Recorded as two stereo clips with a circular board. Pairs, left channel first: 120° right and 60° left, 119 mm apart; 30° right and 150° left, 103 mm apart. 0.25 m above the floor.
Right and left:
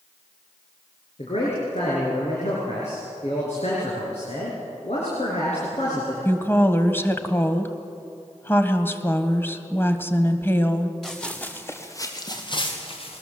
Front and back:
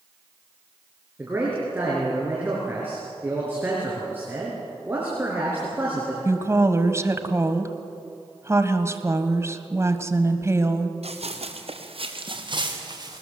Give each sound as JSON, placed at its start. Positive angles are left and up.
{"t": 1.2, "sound": "a man speaking", "azimuth_deg": -140, "distance_m": 5.0}
{"t": 6.2, "sound": "a woman speaking", "azimuth_deg": -175, "distance_m": 1.4}
{"t": 11.0, "sound": "running footsteps", "azimuth_deg": 150, "distance_m": 3.0}